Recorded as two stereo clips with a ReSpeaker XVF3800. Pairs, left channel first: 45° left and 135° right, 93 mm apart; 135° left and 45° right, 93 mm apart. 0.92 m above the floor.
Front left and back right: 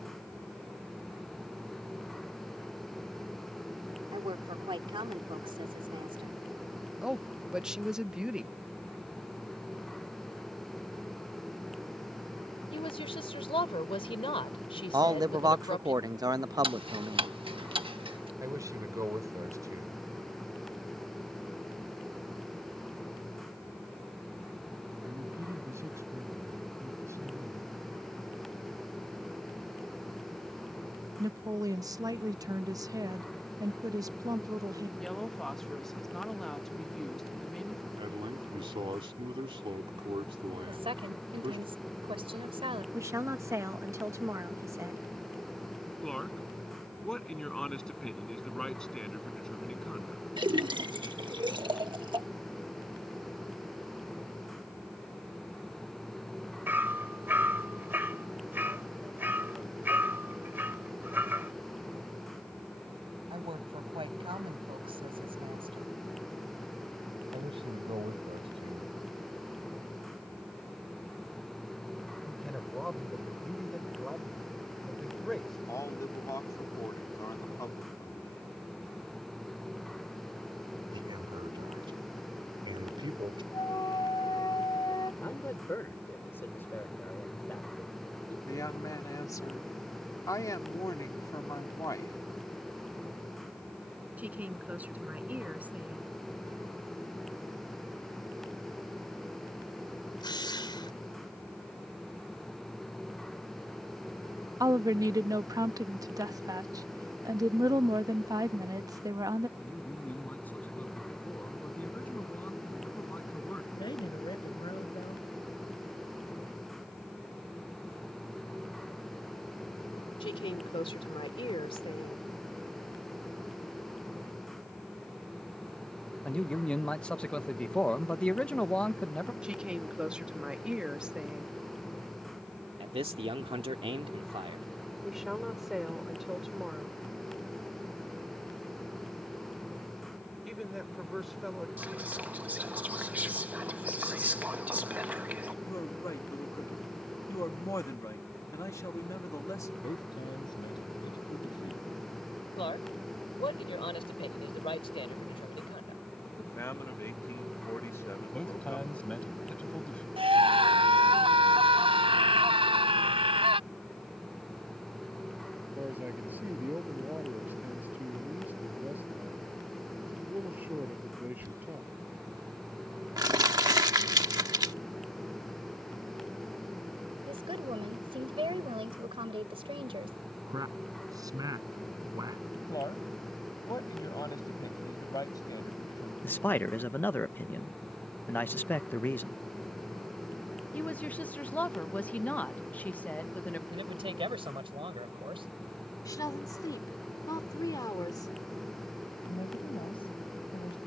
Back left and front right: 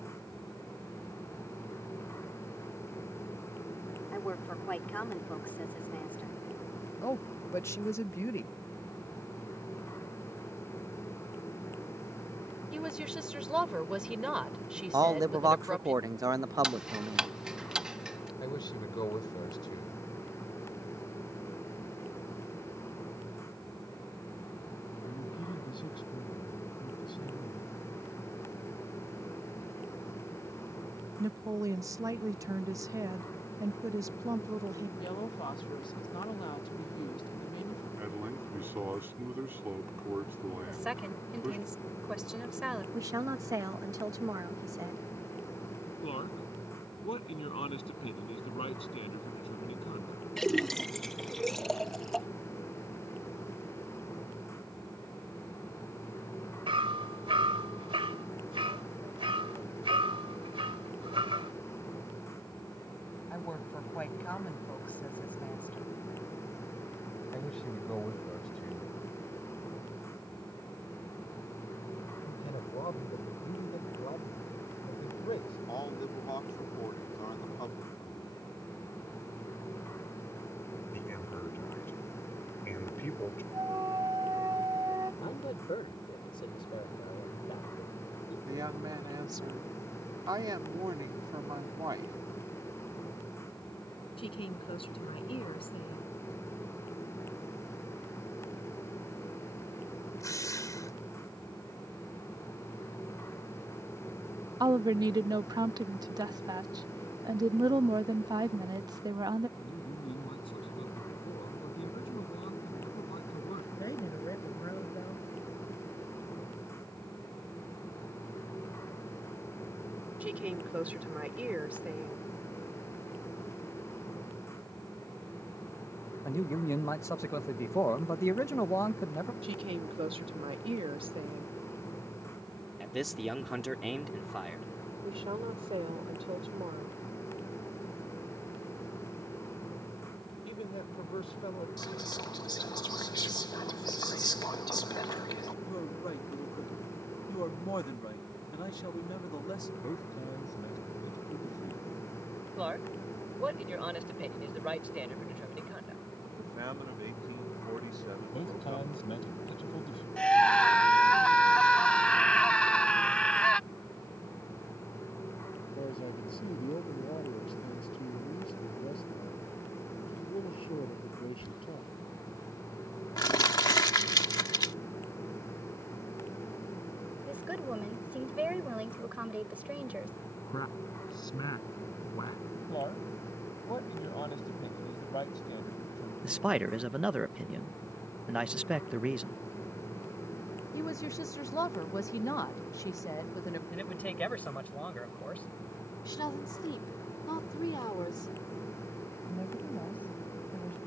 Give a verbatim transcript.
I work for quite common folks, says his master. Oh, but she was a beauty. He was your sister's lover, was he not? She All said, LibriVox recordings are in the public domain. I wish he would go with those two. Napoleon slightly turned his head and put his plump little hand. Yellow phosphorus is not allowed to be used in the manufacture. At length we saw a smoother slope towards the land. The second intense question of silence. We shall not sail until tomorrow, he said. Clark, what, in your honest opinion, is the right standard for determining conduct? I work for quite common folks, says his master. I wish he would go with those two. Lieutenant Robin, but the beauty, the cleverness, and the grace. All LibriVox recordings are in the public domain. The Emperor died, and the people... I'm Ned Bernard, said Miss Berengar emphatically. The young man answered, I am mourning for my wife. She came closer to my ear, saying, Oliver needed no prompting to dispatch, and in little more than five minutes they were on the... You Union weren't so closely before. Was the original Wasp and LibriVox your work? They never written and wrote, though. She came closer to my ear, saying, A new union might subsequently be formed, but the original one could never... She came closer to my ear, saying... At this, the young hunter aimed and fired. We shall not sail until tomorrow. Even that perverse fellow... You are right, little cricket. You are more than right, and I shall remember the lesson. Both plans met a pitiful defeat. Clark, what, in your honest opinion, is the right standard for determining conduct? The famine of eighteen forty-seven Both broke up. Both plans met a pitiful defeat. As far as I can see, the open audience tends to be east and westbound, a little short of the glacier top. This good woman seemed very willing to accommodate the strangers. Crack, smack, whack. Clark, what, in your honest opinion, is the right standard for determining... The spider is of another opinion, and I suspect the reason. He was your sister's lover, was he not? She said with an... And it would take ever so much longer, of course. She doesn't sleep. Not three hours. Nevertheless,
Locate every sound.
4.1 s a woman speaking: 155° right
7.0 s a woman speaking: 150° left
12.7 s a woman speaking: 35° left
14.9 s a man speaking: 95° right
16.6 s ticking: 125° right
18.4 s a man speaking: 175° left
25.0 s a man speaking: 165° left
31.2 s a woman speaking: 95° right
35.0 s a woman speaking: 130° left
38.0 s a man speaking: 110° right
40.7 s a woman speaking: 130° right
42.9 s a woman speaking: 85° right
46.0 s a man speaking: 130° left
50.4 s a splash: 140° right
56.7 s hammering: 65° right
63.3 s a woman speaking: 150° right
67.3 s a man speaking: 145° right
72.3 s a man speaking: 130° left
75.7 s a man speaking: 100° left
80.9 s a man speaking: 160° right
83.5 s a flute: 5° left
85.2 s a man speaking: 110° left
88.5 s a woman speaking: 5° right
94.2 s a woman speaking: 150° left
100.2 s a drill: 80° left
104.6 s a woman speaking: 90° right
109.6 s a man speaking: 115° left
113.8 s a man speaking: 85° left
120.2 s a woman speaking: 30° left
126.2 s a man speaking: 115° left
129.4 s a woman speaking: 55° right
132.8 s a man speaking: 135° right
135.0 s a woman speaking: 50° right
140.4 s a woman speaking: 135° left
141.8 s whispering: 160° left
145.6 s a man speaking: 95° left
149.8 s a man speaking: 85° left
152.6 s a man speaking: 30° left
156.2 s a man speaking: 10° right
158.3 s a man speaking: 120° left
160.2 s a scream: 145° right
165.8 s a man speaking: 155° left
171.4 s crumpling: straight behind
177.2 s a woman speaking: 120° right
180.5 s a man speaking: 175° left
182.7 s a man speaking: 95° left
186.2 s a man speaking: 20° left
190.7 s a woman speaking: 110° left
193.7 s a man speaking: 150° right
196.1 s a woman speaking: 95° left
199.3 s a woman speaking: 60° left